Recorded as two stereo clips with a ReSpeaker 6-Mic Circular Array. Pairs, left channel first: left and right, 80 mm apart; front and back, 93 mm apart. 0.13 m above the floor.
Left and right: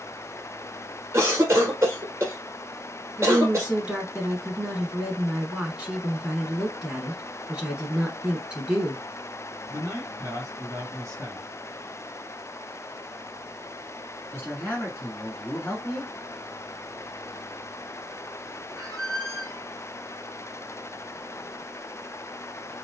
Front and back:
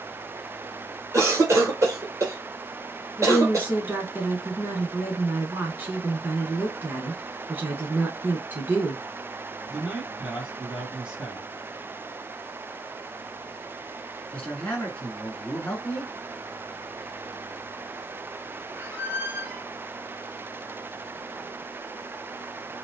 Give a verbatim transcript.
The room was so dark that I could not have read my watch even if I had looked at it, which I did not think to do. The night passed without mishap. Mister Hammerton, won't you help me?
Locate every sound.
1.1 s a cough: 135° right, 1.7 m
3.2 s a woman speaking: 150° right, 1.2 m
9.7 s a man speaking: 105° right, 2 m
14.3 s a man speaking: 60° left, 1.9 m
18.8 s a squeak: 125° right, 1.8 m